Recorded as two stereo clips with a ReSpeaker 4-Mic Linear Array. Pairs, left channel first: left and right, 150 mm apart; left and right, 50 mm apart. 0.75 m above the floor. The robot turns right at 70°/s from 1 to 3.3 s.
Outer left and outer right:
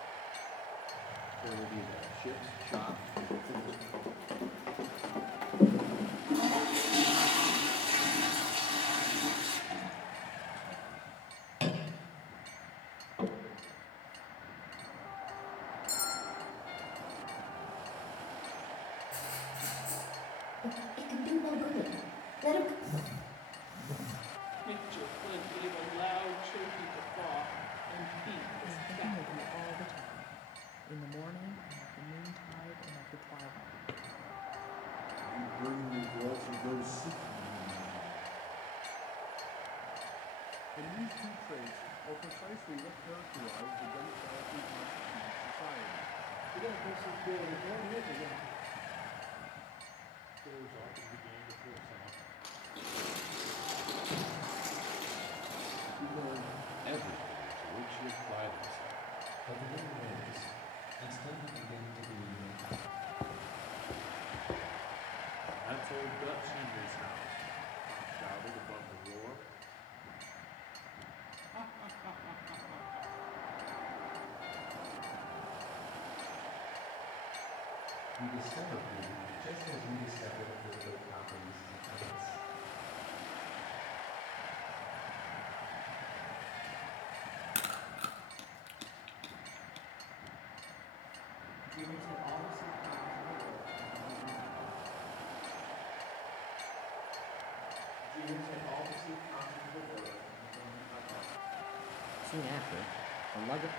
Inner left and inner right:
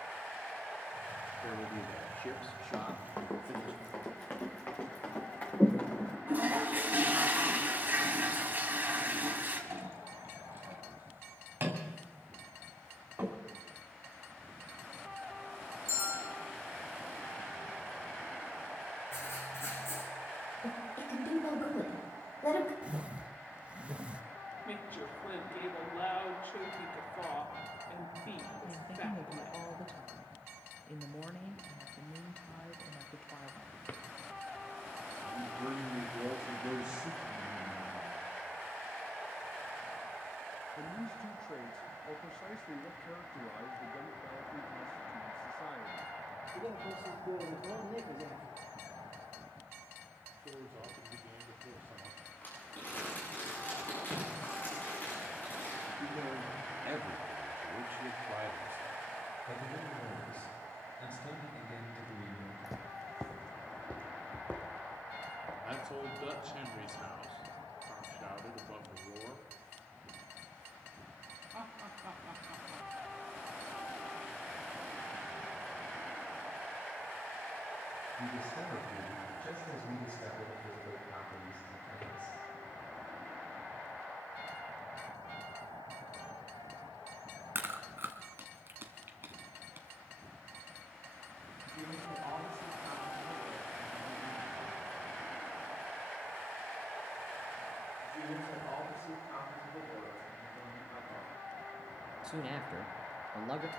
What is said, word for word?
There will be the chips chopped. It can be no good. Let him... Picture Flint gave a loud, shaky guffaw, and Pete was back with me all the time. In the morning, and at the noontide, and at the twilight. You bring me Walter Rose soup. And these two traits are precisely what characterize the democratically constituted society. We're going to put some good in one minute again. Goes off and began to pull off. You know everything to which you apply yourself. But the little ways, I still begin to believe in. That's old Dutch Henry's house, Tom shouted above the roar. Ha ha ha ha ha ha. You discover beauty just as we discover the physical properties of things. Dreams will always be possible. Dreams will always be possible. Soon after, a lugger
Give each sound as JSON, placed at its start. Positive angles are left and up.
{"t": 1.4, "sound": "a man speaking", "azimuth_deg": 80, "distance_m": 1.8}
{"t": 2.7, "sound": "running footsteps", "side_deg": 20, "distance_m": 1.6}
{"t": 6.3, "sound": "a toilet flushing", "side_deg": -40, "distance_m": 1.7}
{"t": 9.7, "sound": "a clink", "side_deg": -45, "distance_m": 2.5}
{"t": 15.9, "sound": "a bell", "side_deg": 75, "distance_m": 4.5}
{"t": 19.1, "sound": "writing", "side_deg": 60, "distance_m": 8.5}
{"t": 20.6, "sound": "a woman speaking", "side_deg": 55, "distance_m": 3.5}
{"t": 22.8, "sound": "a whoosh", "side_deg": -25, "distance_m": 0.5}
{"t": 24.6, "sound": "a woman speaking", "side_deg": 40, "distance_m": 2.5}
{"t": 28.6, "sound": "a woman speaking", "side_deg": 25, "distance_m": 1.0}
{"t": 33.9, "sound": "a drawer", "side_deg": 40, "distance_m": 0.8}
{"t": 35.2, "sound": "a man speaking", "side_deg": -20, "distance_m": 6.0}
{"t": 40.8, "sound": "a man speaking", "side_deg": 15, "distance_m": 0.9}
{"t": 46.5, "sound": "a man speaking", "side_deg": -35, "distance_m": 1.8}
{"t": 50.4, "sound": "a man speaking", "side_deg": -55, "distance_m": 1.6}
{"t": 52.4, "sound": "crumpling", "side_deg": 40, "distance_m": 8.5}
{"t": 56.0, "sound": "a man speaking", "side_deg": -50, "distance_m": 1.7}
{"t": 59.5, "sound": "a man speaking", "side_deg": 30, "distance_m": 4.5}
{"t": 62.6, "sound": "footsteps", "side_deg": 0, "distance_m": 1.6}
{"t": 65.6, "sound": "a man speaking", "side_deg": -15, "distance_m": 1.7}
{"t": 71.5, "sound": "laughter", "side_deg": -45, "distance_m": 1.5}
{"t": 78.2, "sound": "a man speaking", "side_deg": 30, "distance_m": 4.0}
{"t": 82.0, "sound": "a drawer", "side_deg": 30, "distance_m": 6.5}
{"t": 87.5, "sound": "chewing", "side_deg": -50, "distance_m": 1.3}
{"t": 91.6, "sound": "a woman speaking", "side_deg": -75, "distance_m": 5.5}
{"t": 98.0, "sound": "a woman speaking", "side_deg": 60, "distance_m": 10.0}
{"t": 102.2, "sound": "a man speaking", "side_deg": -15, "distance_m": 0.9}